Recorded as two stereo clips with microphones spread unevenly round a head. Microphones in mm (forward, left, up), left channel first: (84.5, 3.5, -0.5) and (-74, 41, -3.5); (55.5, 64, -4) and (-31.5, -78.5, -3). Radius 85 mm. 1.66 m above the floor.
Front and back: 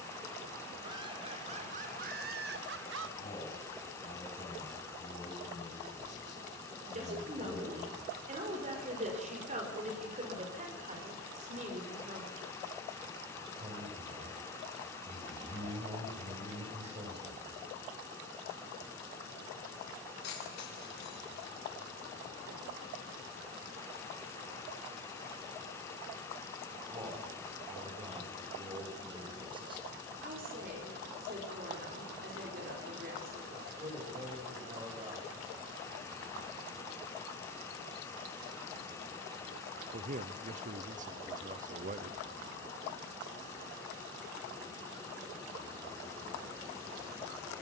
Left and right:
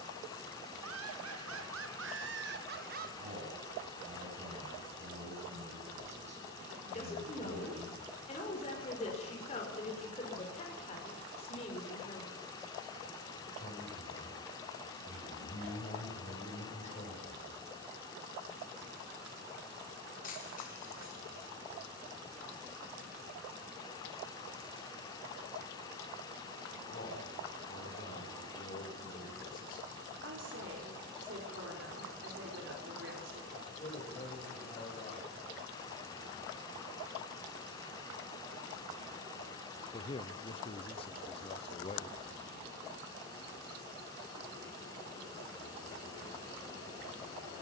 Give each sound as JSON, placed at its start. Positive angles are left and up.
{"t": 0.8, "sound": "laughter", "azimuth_deg": -125, "distance_m": 1.8}
{"t": 3.2, "sound": "a man speaking", "azimuth_deg": -70, "distance_m": 9.5}
{"t": 6.8, "sound": "a woman speaking", "azimuth_deg": 115, "distance_m": 5.0}
{"t": 13.6, "sound": "a man speaking", "azimuth_deg": 110, "distance_m": 7.0}
{"t": 20.2, "sound": "keys jangling", "azimuth_deg": 15, "distance_m": 5.5}
{"t": 26.9, "sound": "a man speaking", "azimuth_deg": 105, "distance_m": 6.5}
{"t": 30.2, "sound": "a woman speaking", "azimuth_deg": -150, "distance_m": 5.5}
{"t": 33.5, "sound": "a man speaking", "azimuth_deg": 110, "distance_m": 9.0}
{"t": 39.9, "sound": "a man speaking", "azimuth_deg": 120, "distance_m": 0.7}